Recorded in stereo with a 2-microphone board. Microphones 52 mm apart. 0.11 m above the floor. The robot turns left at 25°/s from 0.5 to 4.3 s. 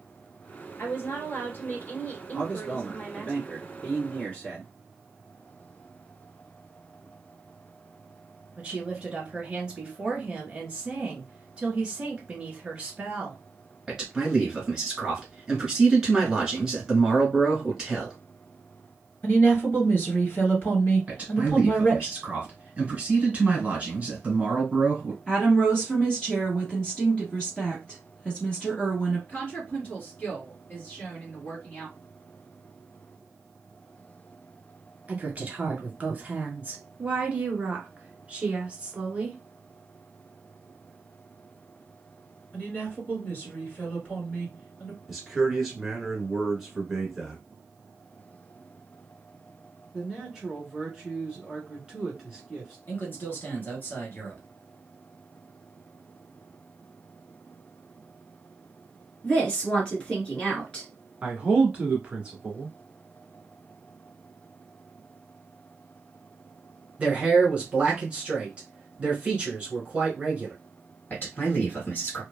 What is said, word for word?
I was not allowed to make any inquiries August Wellman, my master. banker, being near, said. But she lifted up her hands before him and sang, till he sank beneath her spell. I took my leave of Missus Croft, and proceeded to my lodgings at the Marlborough Hotel. An ineffable misery fell upon me, I took and my upon leave my of Missus Croft, and proceeded to my lodgings at the Marlborough Hotel. Adam rose from his chair with instinctive respect, as Mister Irwin of contrapuntal skill is shown in the working out. I gripped it hard with both hands. Why do you rock? She asked slowly. An ineffable misery fell upon me, and a... His courteous manner and words forbade that. The natural virtues are gratuitous gifts. England still stands outside Europe. This wanted thinking out. I hold to the principle. Their hair was black and straight. Their features were quite regular. I took my leave of Missus Croft.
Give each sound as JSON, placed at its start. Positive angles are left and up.
{"t": 0.8, "sound": "a woman speaking", "azimuth_deg": 100, "distance_m": 1.6}
{"t": 2.3, "sound": "a man speaking", "side_deg": 25, "distance_m": 1.7}
{"t": 8.6, "sound": "a woman speaking", "side_deg": -20, "distance_m": 1.4}
{"t": 13.9, "sound": "a man speaking", "side_deg": -10, "distance_m": 1.7}
{"t": 19.2, "sound": "a woman speaking", "side_deg": 35, "distance_m": 2.0}
{"t": 21.1, "sound": "a man speaking", "side_deg": -25, "distance_m": 1.8}
{"t": 25.3, "sound": "a woman speaking", "side_deg": 15, "distance_m": 1.3}
{"t": 29.3, "sound": "a woman speaking", "side_deg": 25, "distance_m": 2.0}
{"t": 35.1, "sound": "a woman speaking", "side_deg": -25, "distance_m": 1.3}
{"t": 37.0, "sound": "a woman speaking", "side_deg": -20, "distance_m": 1.1}
{"t": 42.5, "sound": "a woman speaking", "side_deg": 35, "distance_m": 2.0}
{"t": 45.1, "sound": "a man speaking", "side_deg": -5, "distance_m": 1.1}
{"t": 49.9, "sound": "a man speaking", "side_deg": -10, "distance_m": 1.3}
{"t": 52.9, "sound": "a man speaking", "side_deg": 35, "distance_m": 1.4}
{"t": 59.2, "sound": "a woman speaking", "side_deg": 20, "distance_m": 1.6}
{"t": 61.2, "sound": "a man speaking", "side_deg": -25, "distance_m": 1.3}
{"t": 67.0, "sound": "a man speaking", "side_deg": -20, "distance_m": 1.5}
{"t": 71.1, "sound": "a man speaking", "side_deg": 35, "distance_m": 2.0}